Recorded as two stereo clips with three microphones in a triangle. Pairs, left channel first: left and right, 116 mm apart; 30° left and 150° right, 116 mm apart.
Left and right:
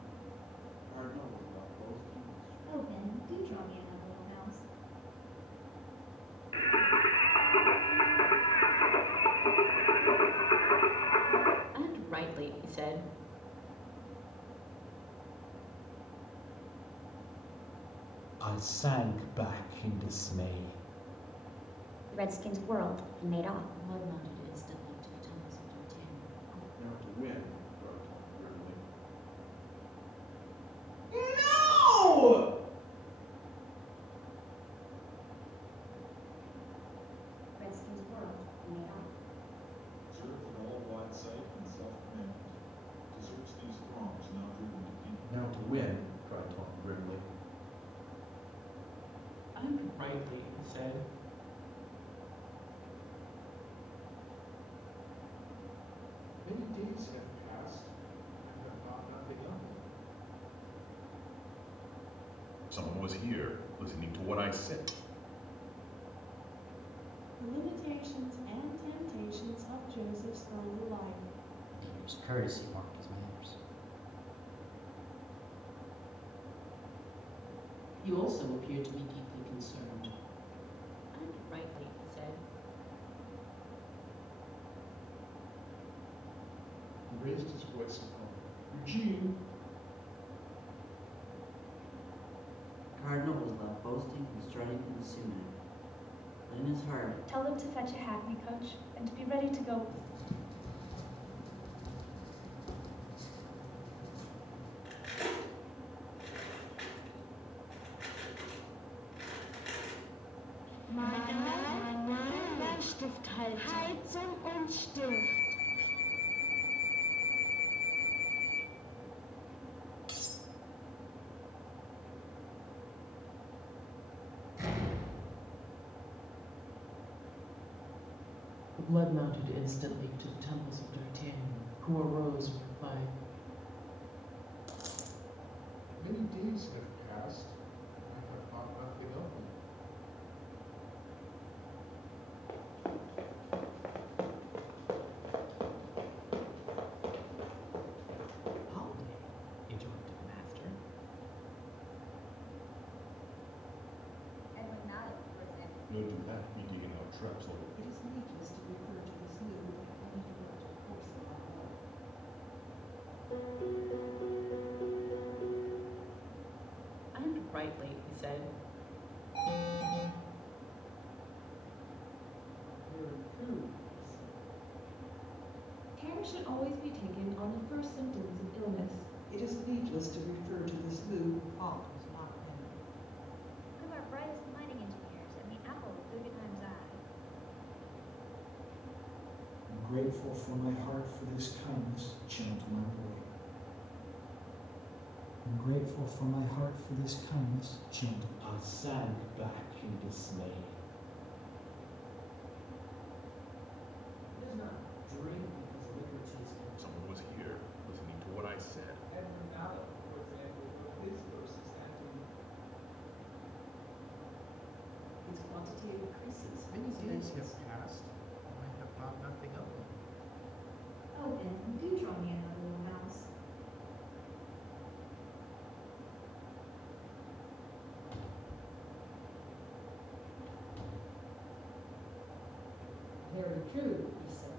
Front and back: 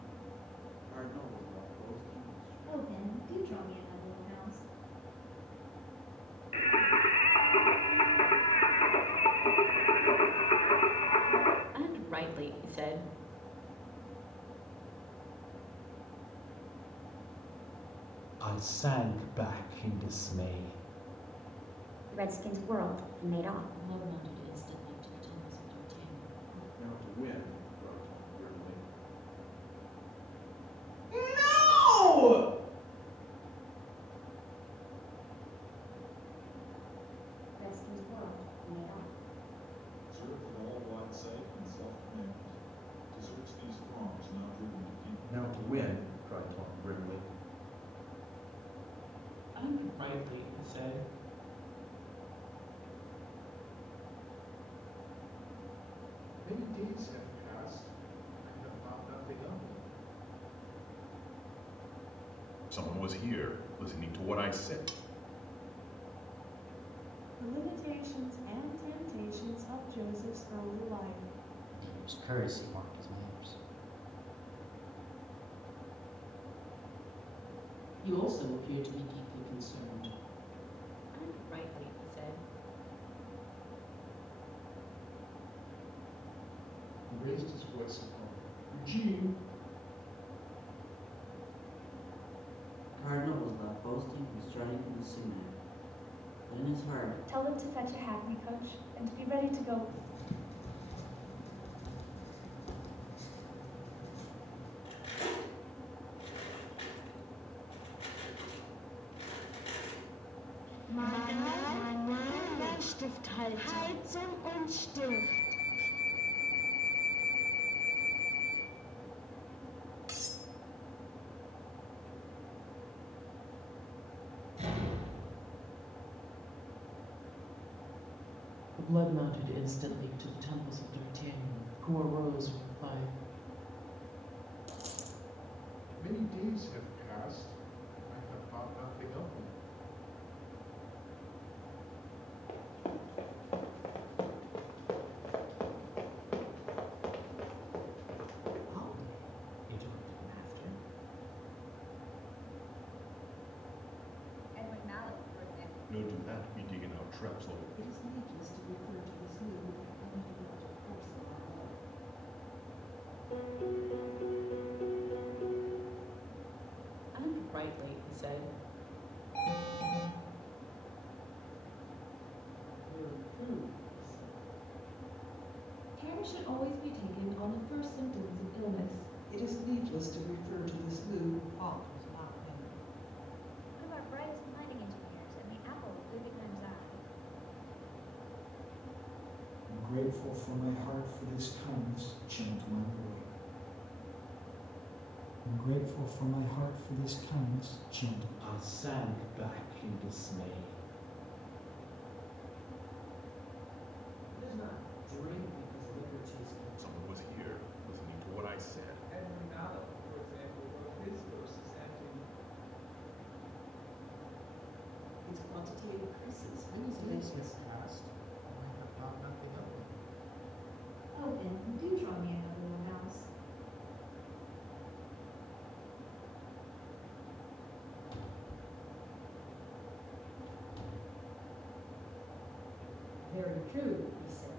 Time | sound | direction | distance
0.7 | a man speaking | 65° right | 3.5 m
2.7 | a woman speaking | 45° right | 4.5 m
6.5 | singing | 55° left | 0.5 m
11.7 | a woman speaking | 125° right | 1.1 m
18.4 | a man speaking | 50° left | 1.3 m
22.1 | a woman speaking | 160° right | 1.0 m
23.7 | a woman speaking | 145° right | 2.5 m
26.7 | a man speaking | 30° right | 5 m
31.1 | a shout | 55° right | 3 m
37.5 | a woman speaking | 20° right | 4.5 m
40.1 | a man speaking | 20° right | 5 m
45.2 | a man speaking | 95° right | 1.7 m
49.5 | a woman speaking | 125° right | 2 m
56.4 | a man speaking | 80° right | 4.5 m
62.7 | a man speaking | 30° right | 1.3 m
64.9 | cutlery clinking | 130° right | 0.6 m
67.4 | a woman speaking | 90° right | 2 m
71.7 | a man speaking | 115° right | 1.7 m
78.0 | a woman speaking | straight ahead | 3 m
81.1 | a woman speaking | 5° right | 1.0 m
87.1 | a man speaking | 20° right | 5 m
92.9 | a man speaking | straight ahead | 3 m
97.3 | a woman speaking | 170° right | 1.4 m
99.9 | writing | 45° left | 2.5 m
104.8 | cutlery clinking | straight ahead | 3 m
110.7 | a cupboard door | 55° left | 0.5 m
115.1 | a flute | 170° left | 0.7 m
120.1 | cutlery clinking | 100° right | 0.8 m
124.6 | an explosion | 155° right | 1.9 m
128.8 | a woman speaking | 145° right | 1.0 m
134.7 | a dropped coin | 160° right | 2.0 m
136.0 | a man speaking | 45° right | 3 m
142.5 | running footsteps | 25° left | 1.7 m
148.7 | a woman speaking | 170° left | 1.4 m
154.6 | a woman speaking | 95° left | 1.3 m
155.9 | a man speaking | 55° right | 2 m
157.8 | a woman speaking | 35° right | 5 m
163.3 | a piano | 40° left | 1.1 m
167.1 | a woman speaking | 155° right | 1.4 m
169.3 | an alarm | 45° right | 4.5 m
172.8 | a woman speaking | 40° left | 1.5 m
176.0 | a woman speaking | 5° right | 3 m
179.3 | a woman speaking | 25° right | 5 m
181.4 | a woman speaking | 45° left | 2 m
183.8 | a woman speaking | 15° left | 1.1 m
189.7 | a man speaking | 85° right | 3 m
195.4 | a man speaking | 50° left | 2 m
198.4 | a man speaking | 65° right | 5 m
204.3 | a man speaking | 15° right | 3 m
206.8 | a man speaking | 140° right | 1.0 m
209.1 | a woman speaking | 65° right | 5 m
215.3 | a man speaking | 140° right | 1.5 m
216.7 | a man speaking | 165° right | 1.6 m
221.1 | a woman speaking | 110° right | 3 m
228.1 | a cupboard door | 20° left | 1.4 m
233.2 | a woman speaking | 95° right | 1.7 m